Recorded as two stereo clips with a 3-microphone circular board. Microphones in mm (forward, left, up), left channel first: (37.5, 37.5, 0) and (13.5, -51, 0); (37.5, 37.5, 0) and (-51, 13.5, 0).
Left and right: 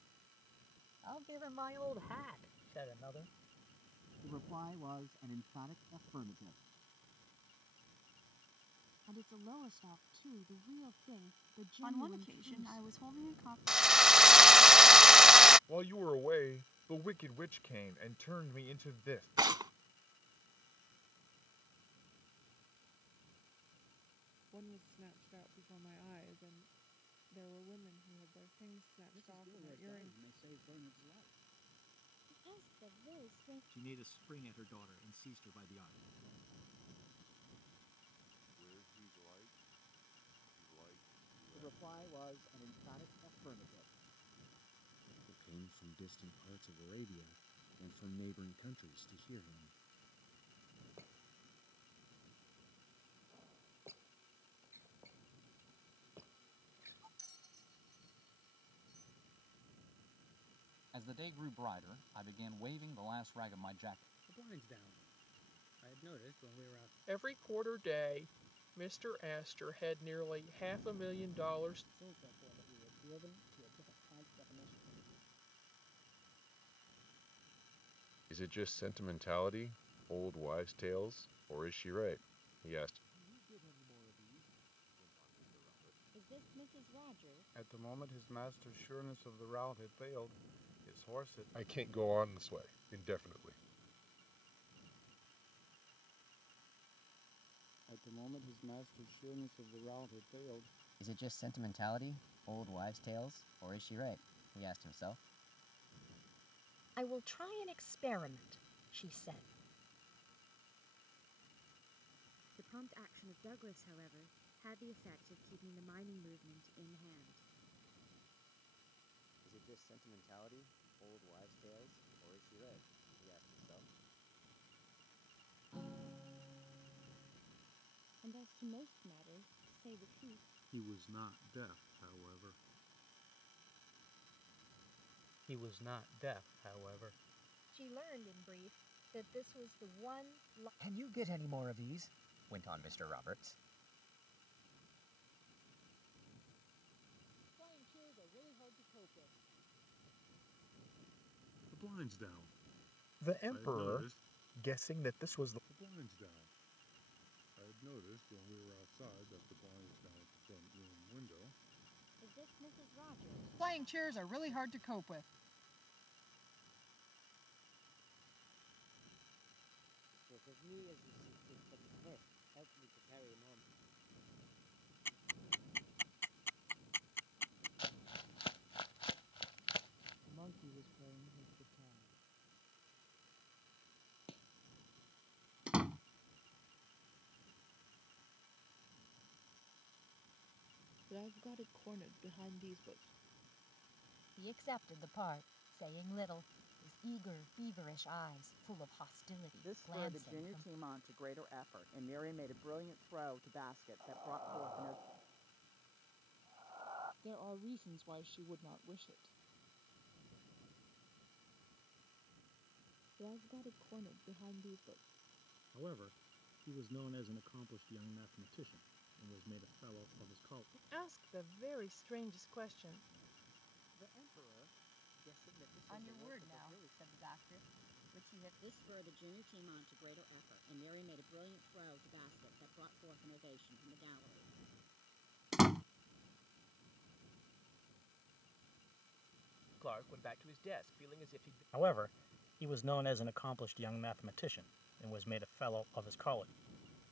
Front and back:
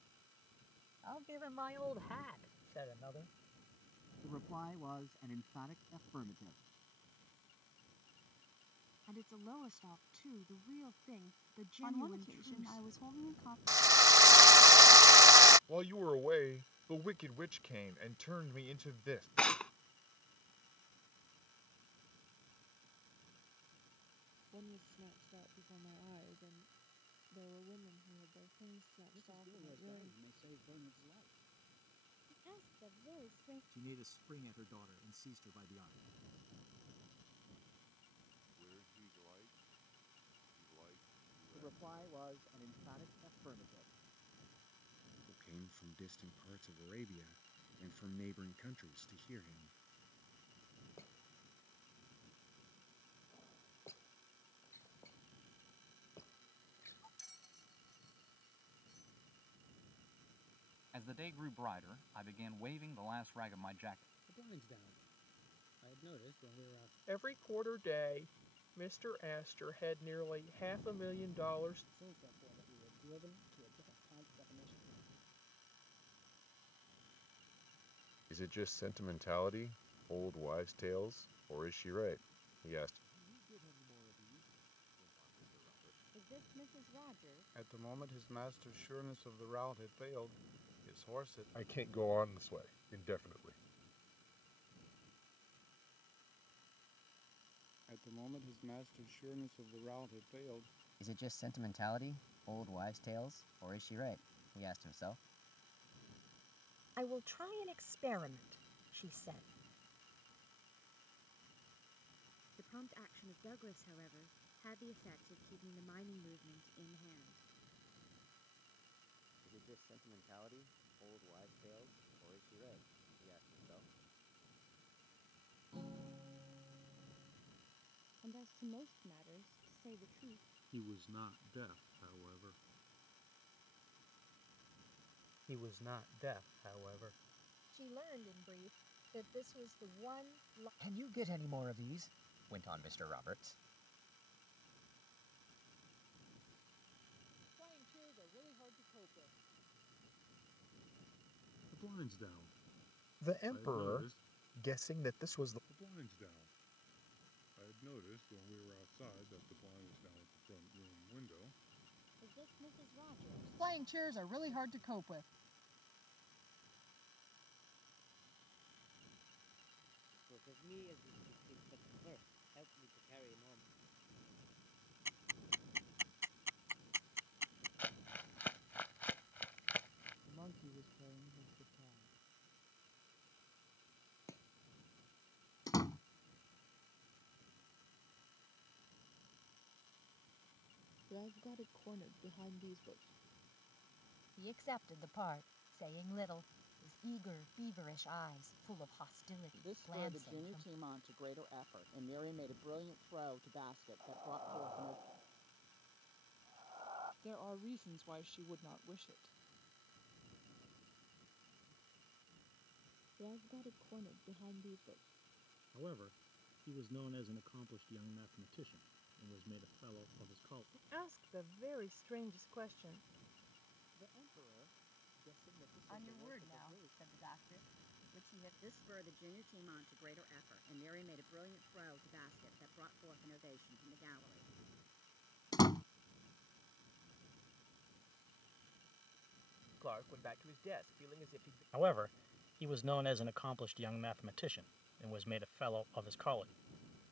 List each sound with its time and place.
1.0 s a man speaking: 120° right; by 3.4 s 40° left
4.2 s a man speaking: 70° right
9.1 s a woman speaking: 85° right
11.8 s a woman speaking: 25° right
13.7 s a drill: 175° left
15.7 s a man speaking: 125° left
19.4 s tearing paper: 60° right
24.5 s a woman speaking: 175° left
29.1 s a man speaking: 140° right
32.3 s a woman speaking: 95° right
33.7 s a man speaking: 150° left
38.6 s a man speaking: 130° left
41.5 s a man speaking: 125° left
45.3 s a man speaking: 100° left
51.0 s a squeak: 45° right
57.2 s a bell: 110° left
60.9 s a man speaking: 100° right
64.3 s a man speaking: 5° right
67.1 s a woman speaking: 20° right
71.9 s a man speaking: 150° right
78.3 s a man speaking: 10° left
83.1 s a man speaking: 130° right
86.1 s a woman speaking: 110° right
87.5 s a man speaking: 130° left
91.5 s a man speaking: 30° right
97.9 s a man speaking: 105° left
101.0 s a man speaking: 55° left
107.0 s a woman speaking: 150° left
112.6 s a woman speaking: 45° right
119.5 s a man speaking: 130° left
125.7 s a guitar: straight behind
128.2 s a woman speaking: 105° right
130.7 s a man speaking: 145° right
135.5 s a man speaking: 165° right
137.7 s a woman speaking: 175° right
140.8 s a man speaking: 140° right
147.6 s a woman speaking: 110° left
151.7 s a man speaking: 10° right
153.2 s a man speaking: 25° left
155.7 s a man speaking: 60° right
162.2 s a woman speaking: straight behind
163.6 s a woman speaking: 165° left
170.1 s a man speaking: 55° right
175.1 s ticking: 135° left
177.8 s crumpling: 85° left
180.3 s a woman speaking: 120° right
184.3 s chopping: 70° left
185.7 s a door slam: 30° right
191.1 s a woman speaking: 25° right
194.4 s a woman speaking: 50° left
199.6 s a woman speaking: 170° right
204.0 s breathing: 145° right
207.2 s a woman speaking: 80° right
213.2 s a woman speaking: 150° right
215.7 s a man speaking: 140° right
220.7 s a woman speaking: 165° left
223.9 s a man speaking: 160° left
225.9 s a woman speaking: 45° right
228.6 s a woman speaking: 105° right
235.5 s a door slam: 20° right
239.8 s a man speaking: 150° left
241.7 s a man speaking: 125° left